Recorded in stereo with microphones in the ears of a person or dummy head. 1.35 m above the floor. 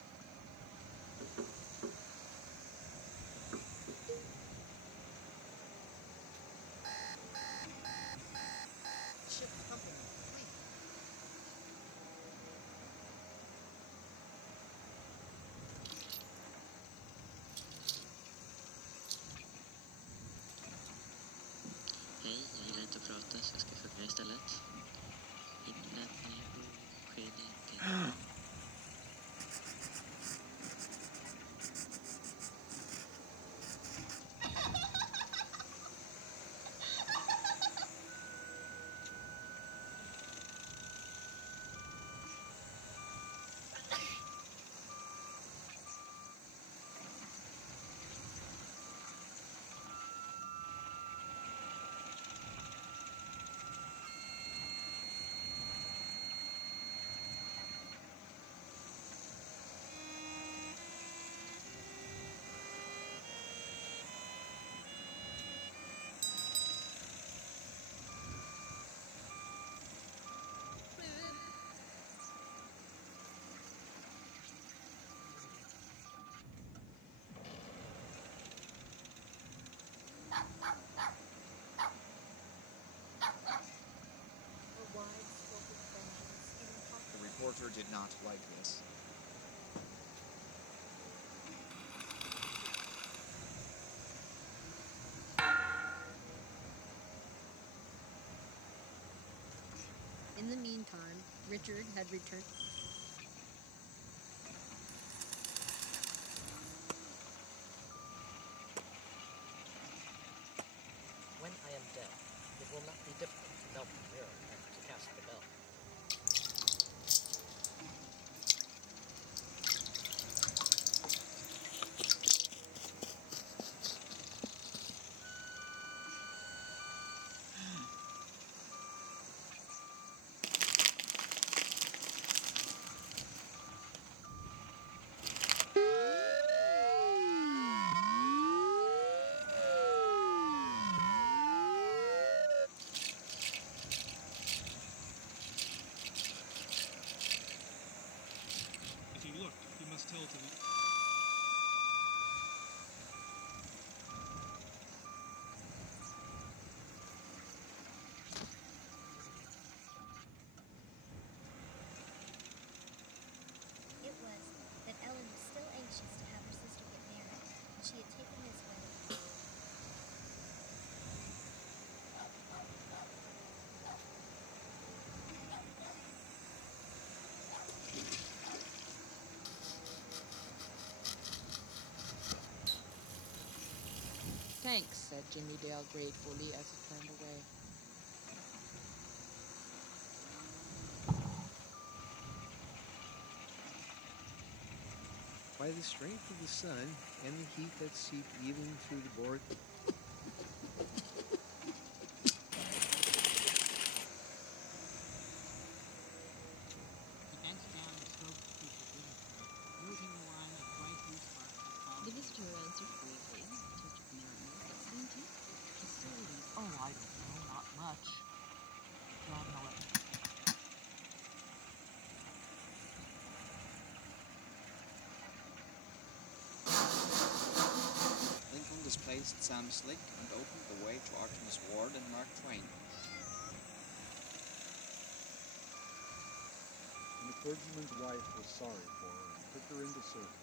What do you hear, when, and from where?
1.2 s knocking: 75° right (ahead or behind)
4.1 s a cowbell: 45° right (ahead or behind)
6.8 s an alarm clock: 65° right (ahead or behind)
9.2 s a man speaking: 90° left
15.8 s keys jangling: 60° right (ahead or behind)
21.6 s singing: 80° right
27.8 s a gasp: 10° right (ahead or behind)
29.4 s writing: 70° right (ahead or behind)
34.4 s laughter: 90° right
38.0 s a flute: 55° right (ahead or behind)
43.7 s a sneeze: 65° right (ahead or behind)
49.9 s a flute: 40° right (ahead or behind)
54.0 s a flute: 85° right
59.9 s a violin: 45° right (ahead or behind)
66.2 s a bell: 35° right (ahead or behind)
71.0 s singing: 80° left
77.3 s an explosion: 35° left (ahead or behind)
80.3 s a dog barking: 65° right (ahead or behind)
84.7 s a woman speaking: 35° right (ahead or behind)
87.1 s a man speaking: 70° left (ahead or behind)
89.8 s a thud: 65° left (ahead or behind)
91.7 s a bird: 5° left (ahead or behind)
95.4 s a thud: 5° right (ahead or behind)
100.4 s a woman speaking: 60° right (ahead or behind)
102.5 s a bell: 25° left (ahead or behind)
104.9 s a bird: 75° right (ahead or behind)
106.9 s hammering: 30° right (ahead or behind)
111.4 s a man speaking: centre (ahead or behind)
116.1 s dripping: 25° left (ahead or behind)
121.5 s running footsteps: 35° left (ahead or behind); by 125.0 s 15° left (ahead or behind)
125.2 s a flute: 65° right (ahead or behind)
127.5 s a gasp: 85° right
130.4 s crumpling: 35° right (ahead or behind)
135.8 s a siren: 55° right (ahead or behind); by 142.7 s 85° right
142.8 s a rattle: 85° right
149.1 s a man speaking: 40° left (ahead or behind)
150.6 s a violin: 30° left (ahead or behind)
158.3 s a gunshot: 60° left (ahead or behind)
164.0 s a woman speaking: 50° right (ahead or behind)
169.1 s a snare drum: 25° right (ahead or behind)
172.1 s a dog barking: 45° left (ahead or behind)
177.7 s a toilet flushing: 65° left (ahead or behind)
179.4 s chopping: 70° left (ahead or behind)
182.7 s a running tap: 40° right (ahead or behind)
184.6 s a woman speaking: 20° right (ahead or behind)
191.1 s an explosion: 10° right (ahead or behind)
195.6 s a man speaking: 50° left (ahead or behind)
199.5 s a whoosh: 75° left (ahead or behind)
202.5 s a bird: 45° left (ahead or behind)
207.3 s a man speaking: 20° left (ahead or behind)
212.0 s a woman speaking: 30° left (ahead or behind)
216.6 s a woman speaking: 20° right (ahead or behind)
219.8 s a zipper: 65° left (ahead or behind)
226.7 s sawing: 75° right (ahead or behind)
228.5 s a man speaking: 55° left (ahead or behind)
232.9 s a cat meowing: 65° left (ahead or behind)
237.2 s a man speaking: 20° left (ahead or behind)